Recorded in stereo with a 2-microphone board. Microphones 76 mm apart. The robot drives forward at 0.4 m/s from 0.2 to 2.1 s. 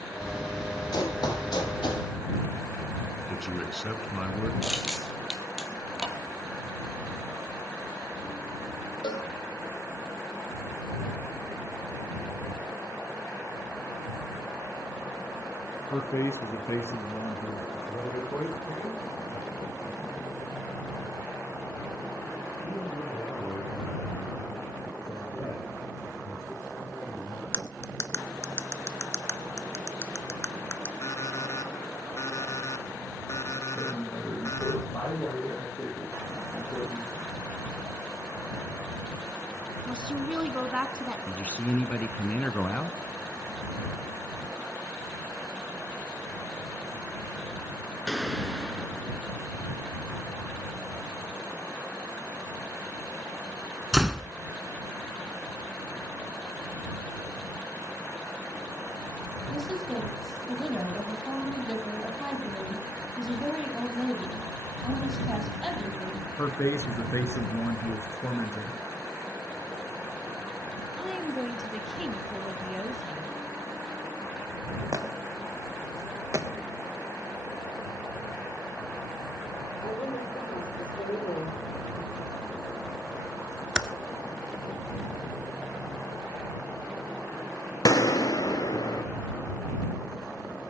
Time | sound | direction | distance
0.9 | running footsteps | 65° left (ahead or behind) | 7.5 m
3.3 | a man speaking | 5° right (ahead or behind) | 1.8 m
4.6 | crushing | centre (ahead or behind) | 2.5 m
9.0 | a cowbell | 75° left (ahead or behind) | 3.5 m
15.9 | a man speaking | 40° left (ahead or behind) | 2.5 m
17.7 | a man speaking | 40° left (ahead or behind) | 7.5 m
22.6 | a man speaking | 40° left (ahead or behind) | 6 m
27.5 | cutlery clinking | 35° left (ahead or behind) | 0.8 m
31.0 | an alarm clock | 40° left (ahead or behind) | 1.5 m
33.8 | a man speaking | 30° left (ahead or behind) | 7 m
39.9 | a woman speaking | 10° right (ahead or behind) | 1.4 m
41.3 | a man speaking | 15° left (ahead or behind) | 1.1 m
48.1 | a gunshot | centre (ahead or behind) | 1.2 m
53.9 | a door slam | 10° right (ahead or behind) | 1.2 m
59.5 | a woman speaking | 5° right (ahead or behind) | 5 m
66.4 | a man speaking | 40° left (ahead or behind) | 1.6 m
71.0 | a woman speaking | 5° right (ahead or behind) | 2.5 m
74.9 | footsteps | 45° right (ahead or behind) | 3 m
79.8 | a woman speaking | 80° left | 7.5 m
83.8 | typing on a keyboard | 10° right (ahead or behind) | 1.0 m
87.8 | a gunshot | 60° left (ahead or behind) | 1.9 m